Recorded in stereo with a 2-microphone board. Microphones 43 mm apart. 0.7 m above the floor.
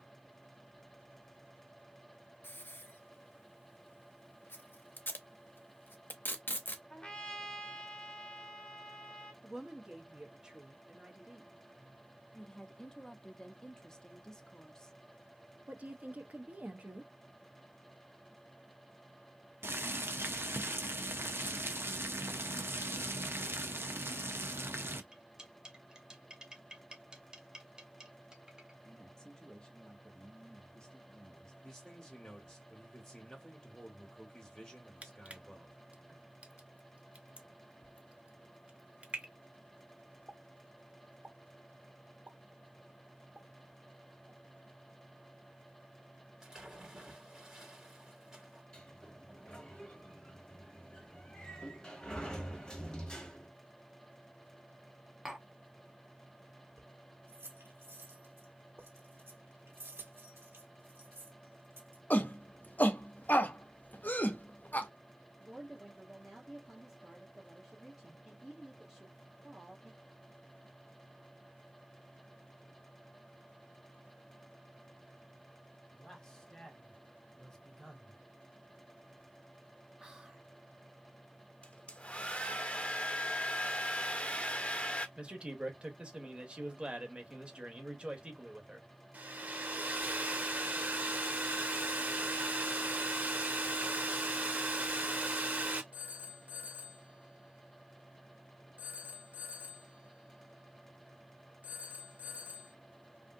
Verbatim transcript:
The woman gave me of the tree, and I did eat. And had interrupted an interesting discourse. What do you think it could be, Andrew? In that situation, like the moon and distant windows, these things he noticed, but he could see nothing to hold Mukoki's vision of the sky above. Mister Teabrook took this to mean that she was glad at making this journey and rejoiced equally with her.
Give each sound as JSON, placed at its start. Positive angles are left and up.
{"t": 2.4, "sound": "a hiss", "side_deg": 55, "distance_m": 0.5}
{"t": 5.0, "sound": "tape being pulled", "side_deg": 45, "distance_m": 0.7}
{"t": 6.9, "sound": "a trumpet", "side_deg": 20, "distance_m": 0.6}
{"t": 9.4, "sound": "a woman speaking", "side_deg": -15, "distance_m": 0.8}
{"t": 12.3, "sound": "a woman speaking", "side_deg": 15, "distance_m": 0.6}
{"t": 15.7, "sound": "a woman speaking", "side_deg": -35, "distance_m": 0.5}
{"t": 19.6, "sound": "boiling", "side_deg": -60, "distance_m": 0.6}
{"t": 25.1, "sound": "cutlery clinking", "side_deg": -20, "distance_m": 0.8}
{"t": 28.9, "sound": "a man speaking", "side_deg": 15, "distance_m": 1.4}
{"t": 31.6, "sound": "a man speaking", "side_deg": 5, "distance_m": 1.4}
{"t": 35.0, "sound": "crushing", "side_deg": -30, "distance_m": 0.6}
{"t": 40.3, "sound": "a pop", "side_deg": -40, "distance_m": 1.0}
{"t": 46.4, "sound": "a splash", "side_deg": -15, "distance_m": 1.5}
{"t": 48.7, "sound": "a sliding door", "side_deg": 15, "distance_m": 1.3}
{"t": 55.2, "sound": "tapping", "side_deg": -15, "distance_m": 0.9}
{"t": 56.8, "sound": "keys jangling", "side_deg": -75, "distance_m": 1.2}
{"t": 62.1, "sound": "a shout", "side_deg": 40, "distance_m": 0.6}
{"t": 65.4, "sound": "a woman speaking", "side_deg": -5, "distance_m": 0.9}
{"t": 75.9, "sound": "a man speaking", "side_deg": 10, "distance_m": 1.7}
{"t": 80.0, "sound": "whispering", "side_deg": -20, "distance_m": 0.8}
{"t": 81.6, "sound": "a hair dryer", "side_deg": 30, "distance_m": 0.6}
{"t": 85.2, "sound": "a man speaking", "side_deg": -25, "distance_m": 0.9}
{"t": 89.1, "sound": "a hair dryer", "side_deg": -40, "distance_m": 0.7}
{"t": 95.9, "sound": "a phone ringing", "side_deg": -45, "distance_m": 1.7}